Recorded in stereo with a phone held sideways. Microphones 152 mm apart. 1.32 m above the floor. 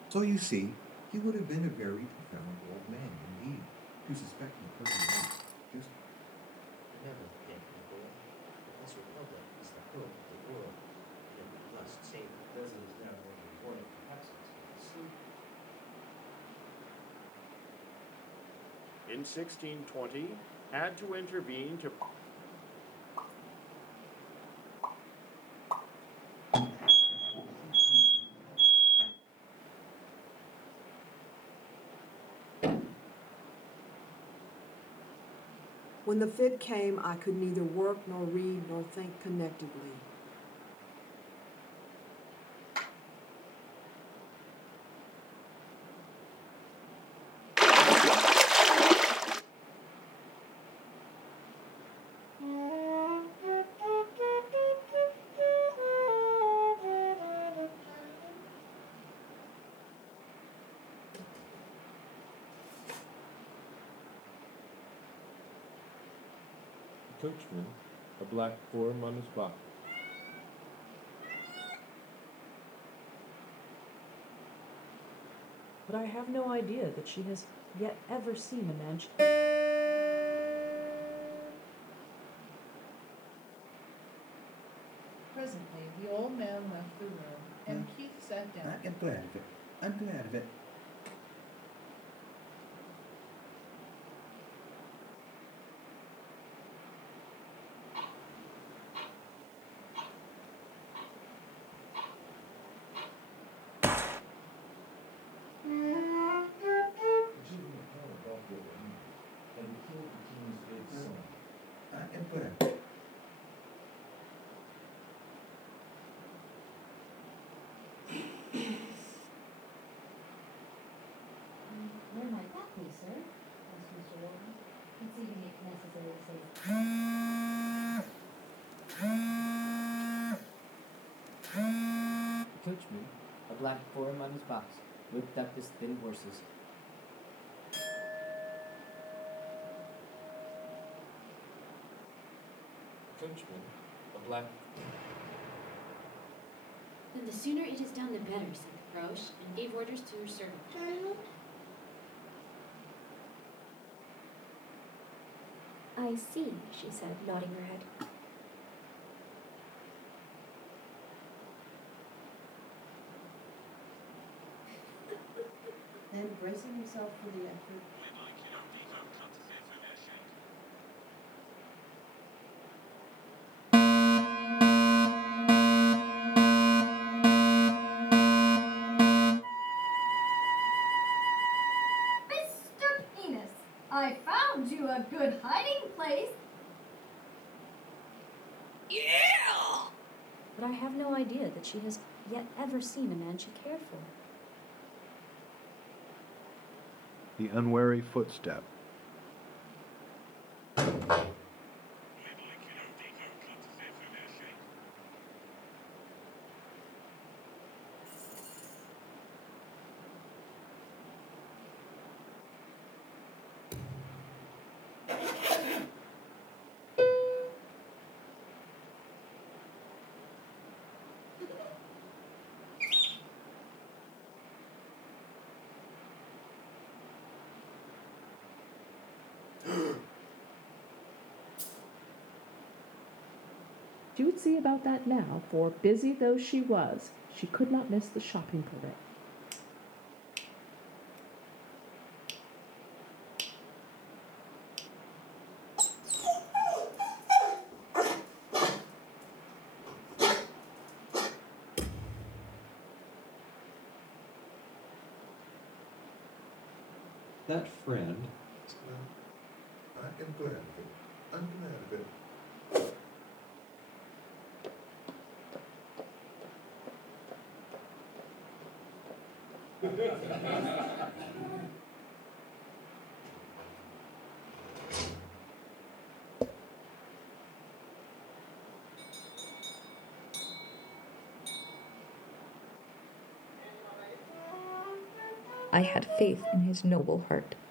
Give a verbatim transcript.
So you see, he would have been a very profound old man indeed, to suspect my cousin was just Remember, again, Nicola, Professor Pelda is the hope of the world, and we must save him. As it is now more than morning, perhaps it's sleep. In sixteen twenty, had to intervene to... When the fit came, I could neither work nor read nor think connectedly. Coachman, a black form on his box. But I have no idea that she has yet ever seen a man. Sh- Presently, the old man left the room, and yeah. Keith sat down. I am glad of it. I'm glad of it. Where might that be, sir? Asked Mister Warren, conceiving it necessary to say. The coachman, a black form on his box, whipped up his thin horses. Coachman, a black... Then the sooner it is done, the better, said the Proche, and gave orders to her servant. I see, she said, nodding her head. Then, bracing himself for the effort, I found you a good hiding place. Yeah! But I have no idea that she has yet ever seen a man she cared for. The unwary footstep. She would see about that now, for busy though she was, she could not miss the shopping parade. That friend. No, I am glad of it. I'm glad of it. I had faith in his noble heart.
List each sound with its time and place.
0.1 s a man speaking: 40° right (ahead or behind), 0.8 m; by 5.8 s 80° right, 8.5 m
4.8 s dishes clattering: 30° left (ahead or behind), 1.0 m
6.9 s a man speaking: 85° right, 4 m
12.5 s a man speaking: 70° right (ahead or behind), 5.5 m
19.1 s a man speaking: 10° left (ahead or behind), 1.1 m
22.0 s a pop: 40° right (ahead or behind), 3 m
26.6 s a fire alarm: centre (ahead or behind), 2 m
32.6 s a thud: 70° right (ahead or behind), 6 m
36.1 s a woman speaking: 15° left (ahead or behind), 1.4 m
42.8 s a clap: 80° right, 6 m
47.6 s a splash: 5° right (ahead or behind), 0.5 m
52.4 s a flute: 45° right (ahead or behind), 0.5 m
57.8 s a child speaking: 60° right (ahead or behind), 5 m
61.1 s a drawer: 55° right (ahead or behind), 7.5 m
67.1 s a man speaking: 50° right (ahead or behind), 0.8 m
69.8 s a cat meowing: 55° right (ahead or behind), 2 m
75.9 s a woman speaking: 15° left (ahead or behind), 0.9 m
79.2 s a guitar: 70° right (ahead or behind), 5.5 m
85.3 s a woman speaking: 60° right (ahead or behind), 4.5 m
87.7 s a man speaking: 55° right (ahead or behind), 2.5 m
91.0 s chopping: 80° right, 5 m
97.9 s ticking: 50° right (ahead or behind), 6.5 m
103.8 s a gunshot: 15° right (ahead or behind), 0.7 m
105.6 s a flute: 70° right (ahead or behind), 4 m
107.3 s a man speaking: 70° right (ahead or behind), 5.5 m
110.9 s a man speaking: 80° right, 7.5 m
112.6 s a pop: 30° left (ahead or behind), 1.4 m
118.1 s throat clearing: 55° right (ahead or behind), 1.2 m
121.6 s a woman speaking: 55° right (ahead or behind), 6.5 m
126.5 s a phone buzzing: centre (ahead or behind), 0.8 m
132.6 s a man speaking: 35° left (ahead or behind), 1.3 m
137.7 s a clink: 85° right, 2 m
143.1 s a man speaking: 65° right (ahead or behind), 5 m
144.8 s an explosion: 65° right (ahead or behind), 2.5 m
147.1 s a woman speaking: 80° right, 4 m
150.7 s a child speaking: 45° right (ahead or behind), 3.5 m
156.0 s a woman speaking: 55° right (ahead or behind), 3.5 m
158.0 s a splash: centre (ahead or behind), 2 m
164.7 s a giggle: 55° right (ahead or behind), 8 m
166.1 s a woman speaking: 85° right, 9 m
167.9 s whispering: 30° right (ahead or behind), 1.0 m
173.7 s a fire alarm: 35° right (ahead or behind), 2.5 m
179.4 s a flute: 20° left (ahead or behind), 1.8 m
182.3 s a shout: 5° right (ahead or behind), 2 m
188.9 s a shout: 50° right (ahead or behind), 1.7 m
190.6 s a woman speaking: 20° left (ahead or behind), 1.6 m
197.4 s a man speaking: 10° right (ahead or behind), 0.5 m
200.8 s a rattle: 35° right (ahead or behind), 4 m
202.2 s whispering: 70° right (ahead or behind), 0.8 m
208.1 s a dropped coin: 70° right (ahead or behind), 4.5 m
213.7 s a thud: 30° right (ahead or behind), 4 m
215.1 s a zipper: 45° right (ahead or behind), 2 m
217.0 s a piano: 50° right (ahead or behind), 4 m
221.4 s a giggle: 80° right, 5.5 m
222.8 s a bird: 50° right (ahead or behind), 2.5 m
229.6 s a gasp: 65° right (ahead or behind), 3 m
231.6 s a dropped coin: 50° right (ahead or behind), 5.5 m
234.2 s a woman speaking: 70° right (ahead or behind), 0.6 m
239.5 s a finger snap: 55° right (ahead or behind), 0.6 m
245.8 s a dog barking: 40° right (ahead or behind), 4 m
251.8 s a thud: 75° right (ahead or behind), 7 m
257.5 s a man speaking: 50° right (ahead or behind), 3 m
258.8 s a man speaking: 50° right (ahead or behind), 5 m
262.7 s a whoosh: 15° right (ahead or behind), 1.6 m
264.6 s footsteps: centre (ahead or behind), 1.5 m; by 270.5 s 50° right (ahead or behind), 5.5 m
269.8 s laughter: 85° right, 4 m
273.2 s a rattle: 75° right (ahead or behind), 4 m
276.4 s a drawer: 5° right (ahead or behind), 0.6 m
279.0 s a bell: 45° right (ahead or behind), 3 m
284.3 s a flute: 25° left (ahead or behind), 2 m
285.7 s a woman speaking: 60° left (ahead or behind), 0.5 m